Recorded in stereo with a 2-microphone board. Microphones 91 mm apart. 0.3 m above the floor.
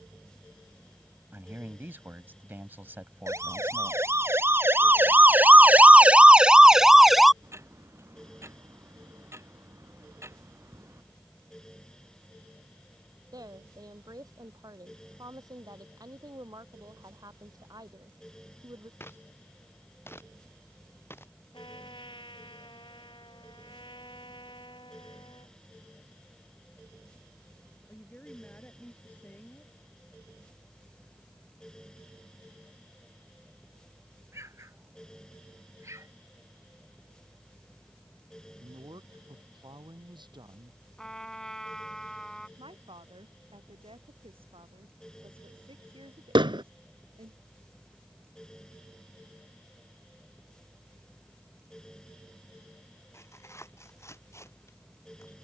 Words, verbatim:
On hearing these words, the damsel set forth once more. There, they embraced and parted, promising that if anything remarkable had happened to either, he would re- Are you very mad at me for saying it? When the work of plowing was done, my father, at the death of his father, was but six years of age, and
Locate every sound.
1.3 s a man speaking: 20° right (ahead or behind)
3.3 s a siren: 35° right (ahead or behind); by 7.3 s centre (ahead or behind)
7.4 s ticking: 30° right (ahead or behind)
13.3 s a woman speaking: 45° right (ahead or behind)
19.0 s a dropped coin: 25° left (ahead or behind)
21.5 s a trumpet: 60° left (ahead or behind)
27.9 s a woman speaking: 20° left (ahead or behind)
34.3 s an explosion: 35° right (ahead or behind)
38.6 s a woman speaking: 60° right (ahead or behind)
41.0 s a trumpet: 5° left (ahead or behind)
42.6 s a woman speaking: 85° right
46.4 s hammering: 65° right (ahead or behind)
53.1 s tearing paper: 30° left (ahead or behind)